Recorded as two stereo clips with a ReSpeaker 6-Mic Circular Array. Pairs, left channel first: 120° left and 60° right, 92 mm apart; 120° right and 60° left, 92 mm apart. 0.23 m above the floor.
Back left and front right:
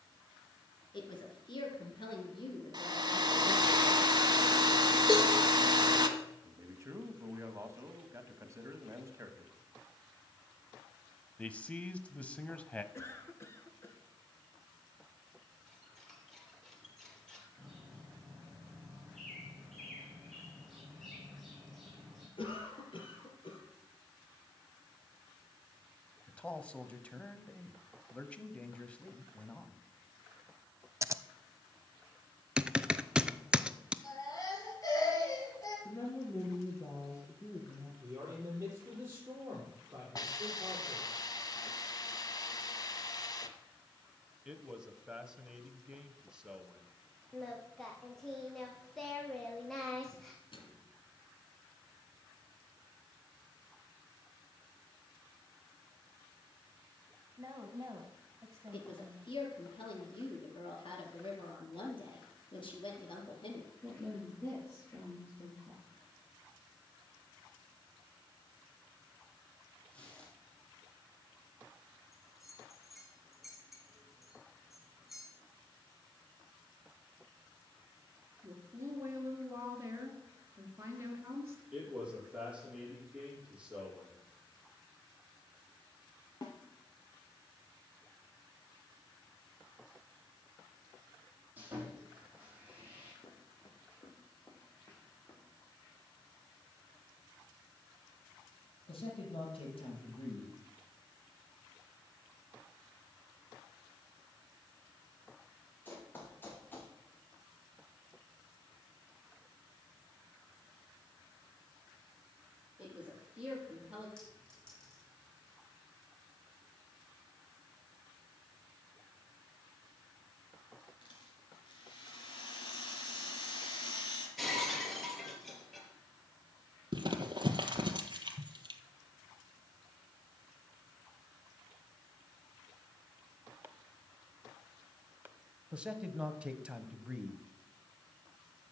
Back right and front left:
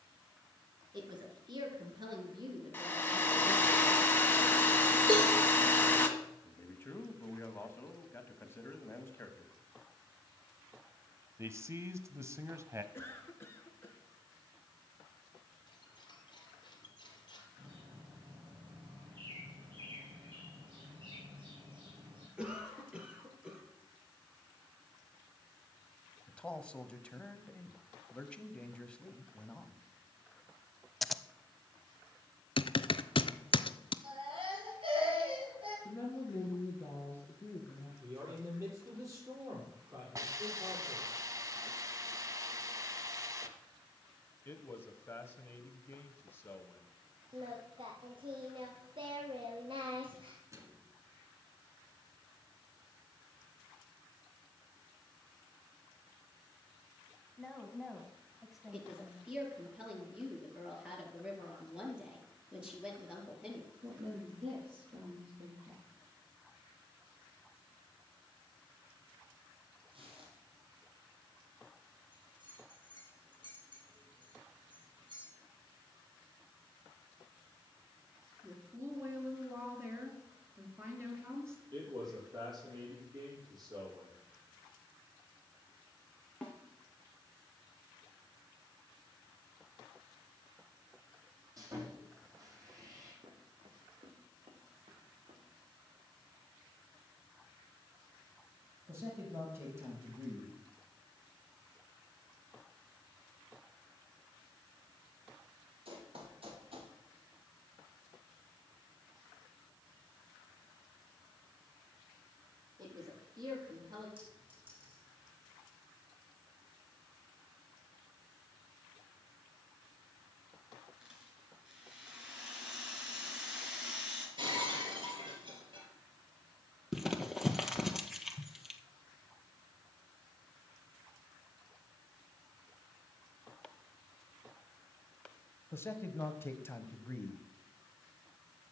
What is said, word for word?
It was a fear-compelling view that was It may be true, but we have also got to consider the man's character. They seized the singer's head. The tall soldier turned and, lurching dangerously, went on. Remember moving your dolls if you would like. We are in the midst of the storm, cried Mister Harper. It was a fascinating game to Selwyn. Look, Pat and Tina, they're really nice. No, no. Except it was a fear-compelling view the girl had of the river on one day when she went with Uncle Henry. But learning this from Mister Peck. We'll fool away a little while there and find out how... It was a fascinating game to Selwyn. Cosette did not take time to grieve. It was a fear-compelling... Cosette did not take time to grieve.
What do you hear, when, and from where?
0.9 s a woman speaking: 90° left, 4 m; by 3.7 s 95° left, 5.5 m
2.7 s a hair dryer: 55° right, 1.4 m
5.1 s a cowbell: 35° left, 9.5 m
6.4 s a man speaking: 80° right, 1.5 m
11.4 s a man speaking: 60° left, 1.0 m
12.9 s a cough: straight behind, 2.5 m
15.7 s a squeak: 155° right, 3 m
17.6 s a bird: 30° left, 3.5 m
22.4 s a cough: 140° left, 4.5 m
26.3 s a man speaking: 175° left, 1.2 m
31.0 s scissors: 30° right, 0.6 m
32.6 s typing on a keyboard: 140° right, 0.6 m
34.0 s a baby crying: 70° left, 4 m
35.9 s a woman speaking: 175° left, 3 m
38.0 s a man speaking: 5° left, 7 m
40.1 s a hiss: 95° left, 1.3 m
44.5 s a man speaking: 130° right, 1.1 m
47.3 s singing: 35° left, 3 m
50.5 s a microwave: 115° left, 2 m
57.4 s a woman speaking: 25° right, 1.5 m
58.7 s a woman speaking: 140° left, 5 m
63.8 s a woman speaking: 50° left, 7 m
69.9 s tearing paper: 45° left, 4.5 m
72.1 s a bell: 30° left, 3 m
78.4 s a woman speaking: straight ahead, 4 m
81.7 s a man speaking: 20° left, 8.5 m
86.4 s a snare drum: 160° left, 2.5 m
91.6 s sawing: 10° left, 7 m
93.2 s footsteps: 85° left, 3.5 m; by 95.4 s 55° left, 4 m
98.9 s a man speaking: 125° left, 6.5 m
105.8 s running footsteps: 50° left, 5 m
112.8 s a woman speaking: 15° left, 8 m
114.2 s a clink: 40° left, 8 m
121.0 s a rattle: 140° left, 4 m
124.4 s breaking glass: 30° left, 3.5 m
126.9 s crumpling: 25° right, 1.2 m
133.6 s chopping: 55° right, 0.9 m
135.7 s a man speaking: 120° right, 1.0 m